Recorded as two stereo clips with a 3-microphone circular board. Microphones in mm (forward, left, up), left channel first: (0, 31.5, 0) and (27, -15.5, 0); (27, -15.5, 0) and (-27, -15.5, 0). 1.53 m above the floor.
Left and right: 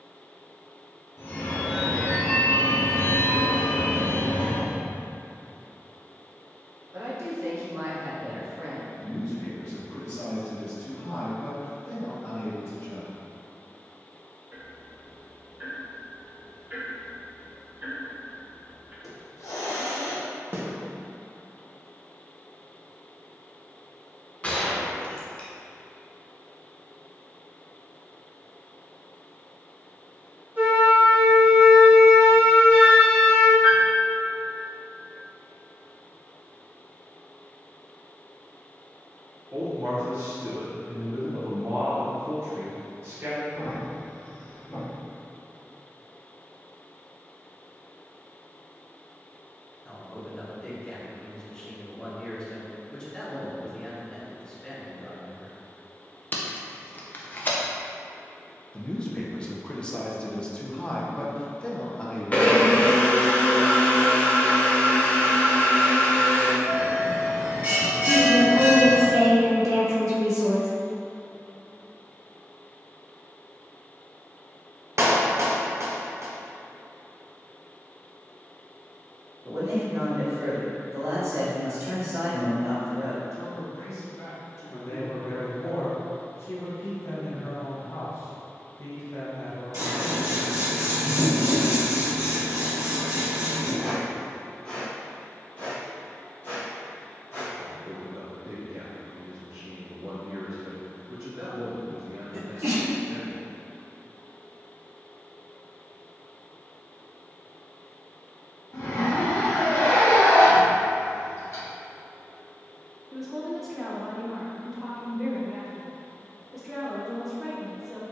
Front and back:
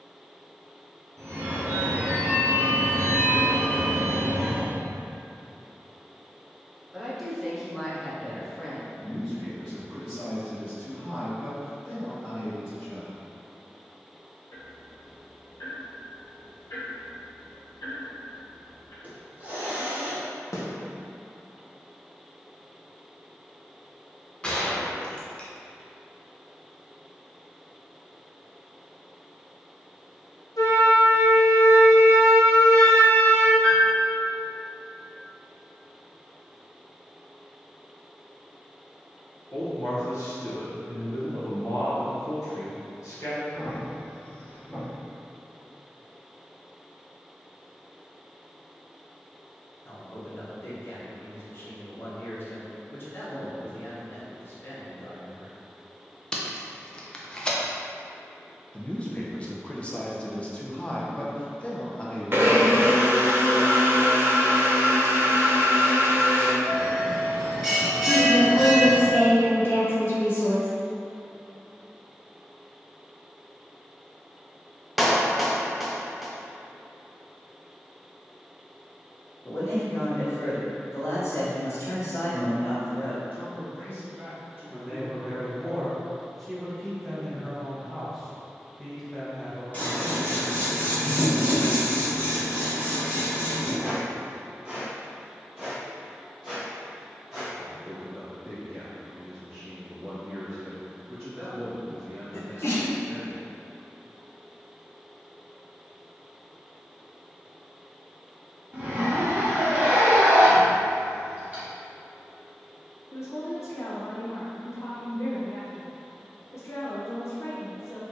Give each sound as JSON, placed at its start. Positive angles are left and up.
{"t": 1.2, "sound": "a phone ringing", "azimuth_deg": 155, "distance_m": 1.4}
{"t": 6.9, "sound": "a woman speaking", "azimuth_deg": -95, "distance_m": 0.8}
{"t": 9.0, "sound": "a man speaking", "azimuth_deg": 105, "distance_m": 1.5}
{"t": 14.5, "sound": "ticking", "azimuth_deg": -5, "distance_m": 1.2}
{"t": 19.0, "sound": "a hiss", "azimuth_deg": 120, "distance_m": 0.9}
{"t": 20.5, "sound": "a snare drum", "azimuth_deg": -15, "distance_m": 0.6}
{"t": 24.4, "sound": "a gunshot", "azimuth_deg": 65, "distance_m": 0.6}
{"t": 30.6, "sound": "a flute", "azimuth_deg": -5, "distance_m": 0.9}
{"t": 33.6, "sound": "a piano", "azimuth_deg": -100, "distance_m": 1.7}
{"t": 39.5, "sound": "a man speaking", "azimuth_deg": -25, "distance_m": 1.3}
{"t": 43.5, "sound": "a crack", "azimuth_deg": 60, "distance_m": 1.3}
{"t": 49.9, "sound": "a man speaking", "azimuth_deg": 45, "distance_m": 1.1}
{"t": 56.3, "sound": "tape being pulled", "azimuth_deg": 70, "distance_m": 0.5}
{"t": 58.7, "sound": "a man speaking", "azimuth_deg": 55, "distance_m": 0.6}
{"t": 62.3, "sound": "a blender", "azimuth_deg": 165, "distance_m": 0.6}
{"t": 66.6, "sound": "a bell", "azimuth_deg": -90, "distance_m": 1.9}
{"t": 68.1, "sound": "a woman speaking", "azimuth_deg": -50, "distance_m": 1.4}
{"t": 75.0, "sound": "a clap", "azimuth_deg": -90, "distance_m": 0.5}
{"t": 79.5, "sound": "a man speaking", "azimuth_deg": -35, "distance_m": 1.4}
{"t": 83.3, "sound": "a man speaking", "azimuth_deg": 130, "distance_m": 1.4}
{"t": 84.7, "sound": "a man speaking", "azimuth_deg": 85, "distance_m": 1.1}
{"t": 89.7, "sound": "scissors", "azimuth_deg": -60, "distance_m": 1.6}
{"t": 93.8, "sound": "footsteps", "azimuth_deg": -150, "distance_m": 1.6}
{"t": 97.5, "sound": "a man speaking", "azimuth_deg": -95, "distance_m": 0.8}
{"t": 102.3, "sound": "a sneeze", "azimuth_deg": -40, "distance_m": 0.7}
{"t": 108.7, "sound": "a zipper", "azimuth_deg": 120, "distance_m": 1.0}
{"t": 113.1, "sound": "a woman speaking", "azimuth_deg": 30, "distance_m": 0.5}